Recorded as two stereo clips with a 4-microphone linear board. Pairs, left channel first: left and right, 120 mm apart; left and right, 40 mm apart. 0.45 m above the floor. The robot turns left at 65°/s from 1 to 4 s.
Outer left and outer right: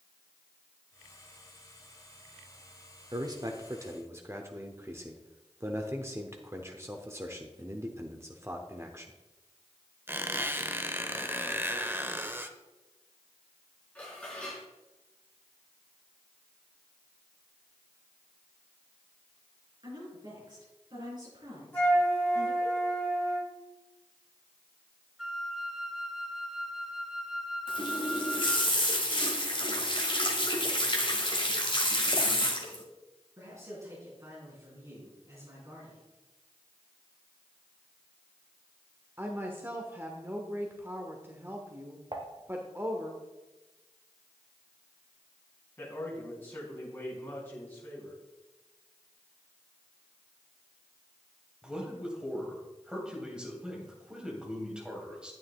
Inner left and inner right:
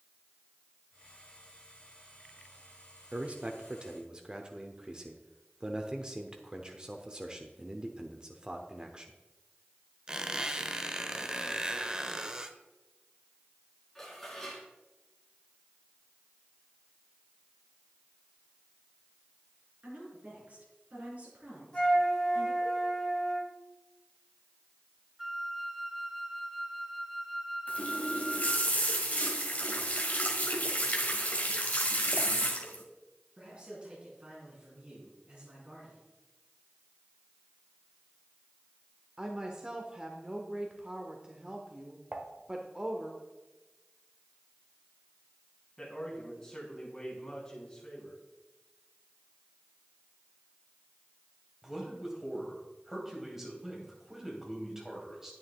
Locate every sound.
3.1 s a man speaking: 80° right, 0.8 m; by 9.2 s 135° right, 0.8 m
10.1 s a squeak: 20° right (ahead or behind), 0.7 m
13.9 s dishes clattering: 10° left (ahead or behind), 3 m
19.8 s a woman speaking: 40° right (ahead or behind), 5.5 m
21.7 s a flute: 15° left (ahead or behind), 3.5 m
25.2 s a flute: 5° right (ahead or behind), 0.6 m
27.7 s a running tap: 45° left (ahead or behind), 1.6 m
33.4 s a man speaking: 25° right (ahead or behind), 4 m
39.2 s a woman speaking: 20° right (ahead or behind), 1.1 m
42.1 s dishes clattering: 45° right (ahead or behind), 1.2 m
45.8 s a man speaking: 20° left (ahead or behind), 4 m
51.6 s a man speaking: 10° right (ahead or behind), 3 m